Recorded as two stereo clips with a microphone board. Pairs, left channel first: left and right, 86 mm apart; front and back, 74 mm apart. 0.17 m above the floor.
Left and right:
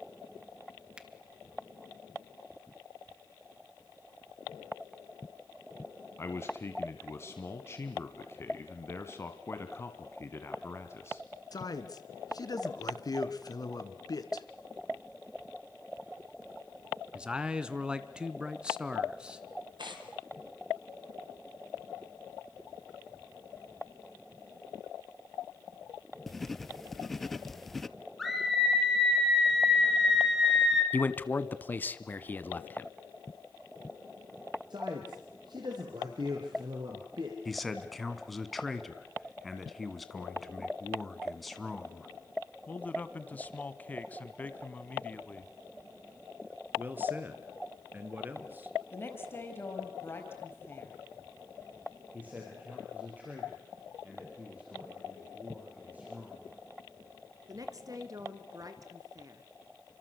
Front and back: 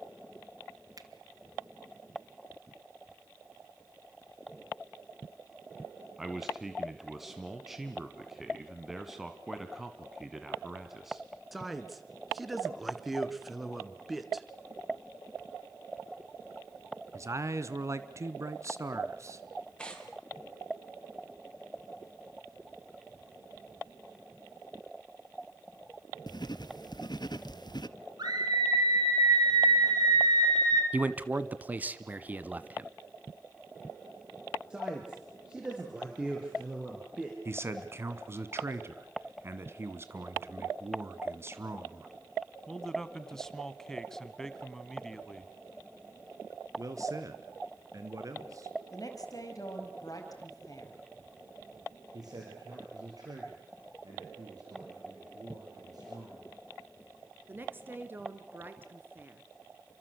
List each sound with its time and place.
1.0 s a finger snap: 165° right, 1.7 m
6.2 s a man speaking: 100° left, 1.5 m
11.5 s a man speaking: 95° left, 2.5 m
17.1 s a man speaking: 165° right, 1.4 m
19.8 s tearing paper: 75° right, 3 m
26.3 s writing: 5° left, 0.7 m
28.2 s a scream: 175° right, 5 m
30.9 s a man speaking: 135° left, 1.2 m
34.7 s a man speaking: 100° right, 4 m
37.5 s a man speaking: straight behind, 1.8 m
42.7 s a man speaking: 75° left, 1.3 m
46.8 s a man speaking: 150° right, 2.5 m
48.9 s a woman speaking: 30° left, 4.5 m
52.1 s a man speaking: 160° right, 5.5 m
57.5 s a woman speaking: 125° right, 2.5 m